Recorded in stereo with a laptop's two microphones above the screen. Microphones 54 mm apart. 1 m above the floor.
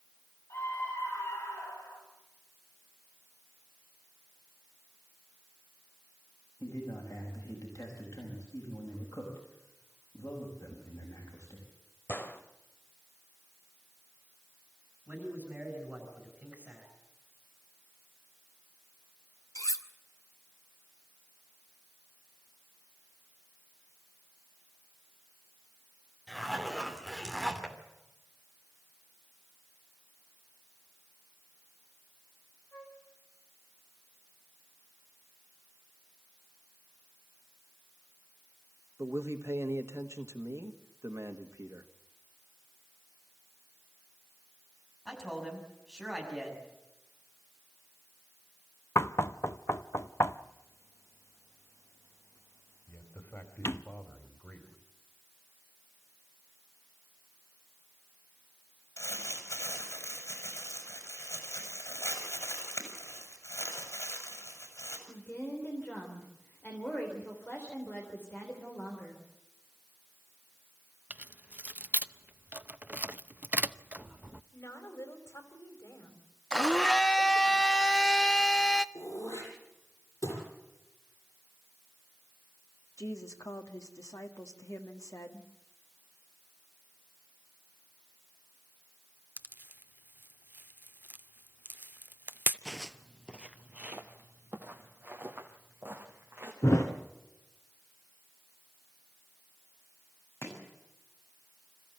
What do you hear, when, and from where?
0.5 s a scream: 70° left (ahead or behind), 7.5 m; by 2.0 s 80° left, 6.5 m
6.6 s a man speaking: 85° left, 5.5 m
12.1 s a gunshot: 40° left (ahead or behind), 1.4 m
15.1 s a man speaking: 25° right (ahead or behind), 8.5 m
19.6 s cutlery clinking: 75° left (ahead or behind), 1.4 m
26.3 s a zipper: 5° left (ahead or behind), 2.5 m
32.7 s a flute: 35° left (ahead or behind), 3.5 m
39.0 s a man speaking: 65° right (ahead or behind), 1.8 m
45.0 s a man speaking: 5° right (ahead or behind), 6 m
49.0 s knocking: 60° left (ahead or behind), 0.6 m
52.9 s a man speaking: 45° left (ahead or behind), 2.5 m
59.0 s crumpling: 65° left (ahead or behind), 5.5 m
65.1 s a woman speaking: 35° left (ahead or behind), 3 m
71.1 s keys jangling: 30° right (ahead or behind), 0.6 m
74.5 s a woman speaking: 70° left (ahead or behind), 5 m
76.5 s a blender: 15° left (ahead or behind), 0.6 m
79.0 s throat clearing: 80° left, 9 m
83.0 s a woman speaking: 75° left (ahead or behind), 1.9 m
89.4 s a pop: 35° right (ahead or behind), 0.7 m
92.7 s footsteps: 5° left (ahead or behind), 1.0 m; by 96.5 s 40° right (ahead or behind), 3.5 m
96.6 s a thud: 70° left (ahead or behind), 2.5 m
100.4 s chopping: 60° left (ahead or behind), 7 m